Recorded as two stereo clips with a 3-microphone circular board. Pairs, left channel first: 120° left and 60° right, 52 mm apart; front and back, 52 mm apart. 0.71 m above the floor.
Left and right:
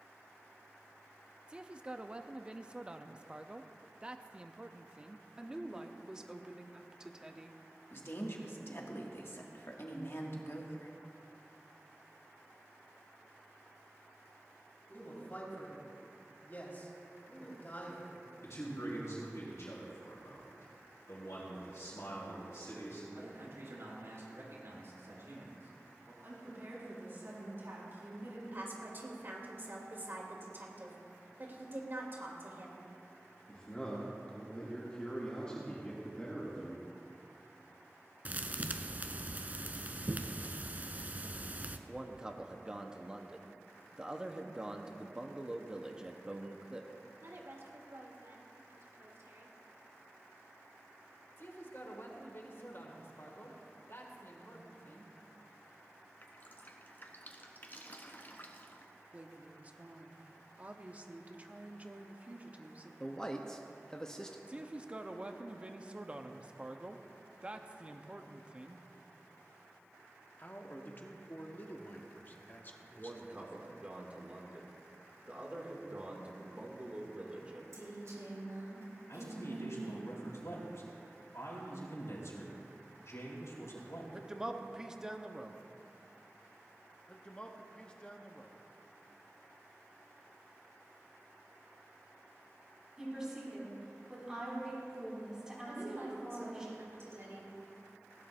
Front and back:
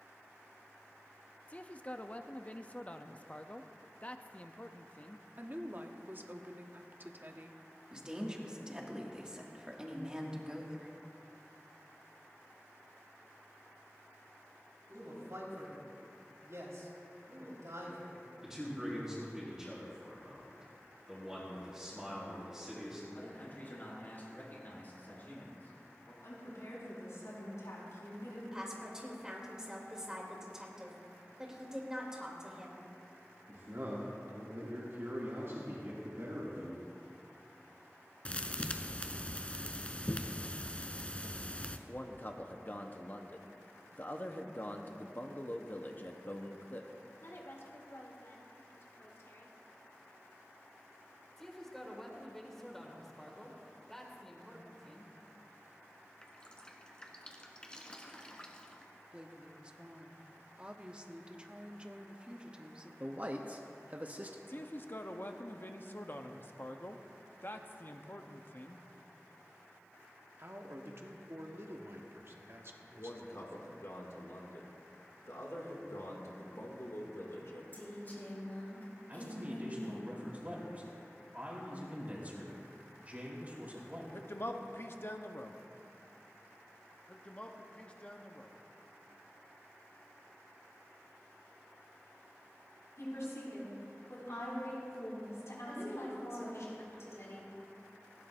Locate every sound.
1.5 s a man speaking: 20° right, 0.6 m
5.4 s a woman speaking: 135° right, 0.9 m
7.9 s a woman speaking: 110° left, 1.7 m
14.9 s a man speaking: 170° left, 4 m
18.4 s a man speaking: 100° left, 3.5 m
23.1 s a man speaking: 45° right, 3 m
26.2 s a woman speaking: 20° right, 4.5 m
28.5 s a woman speaking: 105° right, 2.5 m
33.5 s a man speaking: 175° right, 2.0 m
38.2 s a thud: 40° right, 0.7 m
41.9 s a man speaking: straight ahead, 0.9 m
47.2 s a woman speaking: 30° right, 2 m
51.4 s a man speaking: 80° left, 2 m
56.2 s dripping: 70° left, 1.3 m
59.1 s a woman speaking: 115° right, 0.9 m
63.0 s a man speaking: 175° right, 0.7 m
64.5 s a man speaking: 5° right, 0.8 m
70.4 s a man speaking: 160° left, 1.3 m
73.0 s a man speaking: straight ahead, 2 m
77.7 s a woman speaking: 55° right, 4.5 m
79.1 s a man speaking: 125° left, 3 m
84.1 s a man speaking: 10° left, 0.9 m
87.1 s a man speaking: 55° left, 0.9 m
93.0 s a woman speaking: 15° left, 5.5 m
95.7 s a woman speaking: 30° right, 5.5 m